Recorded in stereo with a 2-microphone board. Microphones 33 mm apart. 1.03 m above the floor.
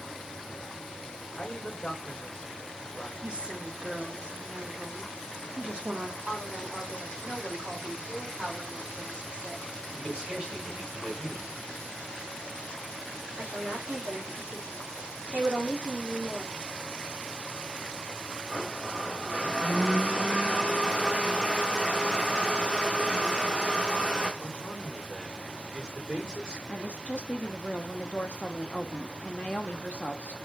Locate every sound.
1.4 s a man speaking: 25° left (ahead or behind), 2.5 m
3.2 s a woman speaking: 30° right (ahead or behind), 1.9 m
6.3 s a woman speaking: 30° right (ahead or behind), 4 m
9.9 s a man speaking: 25° right (ahead or behind), 4 m
13.4 s a woman speaking: 55° right (ahead or behind), 2.5 m
18.5 s a blender: 20° right (ahead or behind), 3.5 m
24.4 s a man speaking: 15° right (ahead or behind), 3.5 m
26.7 s a woman speaking: 40° left (ahead or behind), 0.7 m